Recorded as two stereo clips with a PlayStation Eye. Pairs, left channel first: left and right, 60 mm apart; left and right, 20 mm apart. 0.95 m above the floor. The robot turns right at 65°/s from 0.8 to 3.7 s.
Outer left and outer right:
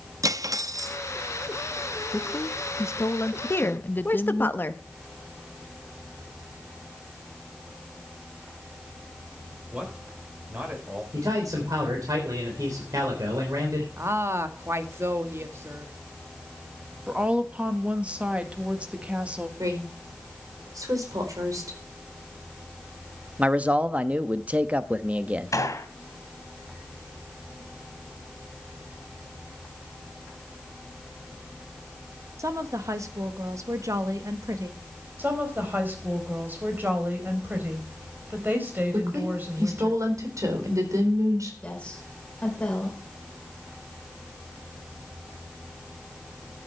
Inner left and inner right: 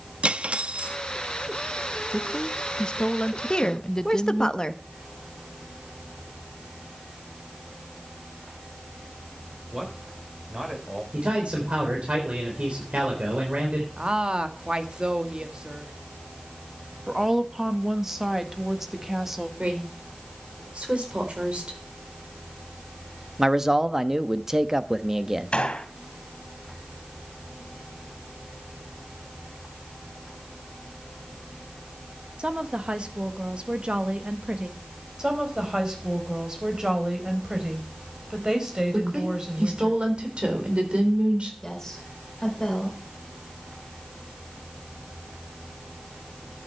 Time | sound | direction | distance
0.2 | cutlery clinking | 75° right (ahead or behind) | 0.6 m
2.1 | a woman speaking | 35° left | 0.7 m
3.5 | a woman speaking | 45° left (ahead or behind) | 0.8 m
9.7 | a man speaking | 20° right (ahead or behind) | 4 m
11.1 | a man speaking | 70° right (ahead or behind) | 3.5 m
14.0 | a woman speaking | 50° right (ahead or behind) | 1.4 m
17.1 | a woman speaking | 20° right (ahead or behind) | 1.6 m
19.6 | a woman speaking | 70° right (ahead or behind) | 4.5 m
23.4 | a man speaking | 25° right (ahead or behind) | 1.0 m
25.5 | a gunshot | 70° left (ahead or behind) | 2.5 m
32.4 | a woman speaking | 60° right (ahead or behind) | 1.5 m
35.2 | a woman speaking | 35° right (ahead or behind) | 4 m
38.9 | a woman speaking | 65° right (ahead or behind) | 4 m
41.6 | a woman speaking | 20° left (ahead or behind) | 4 m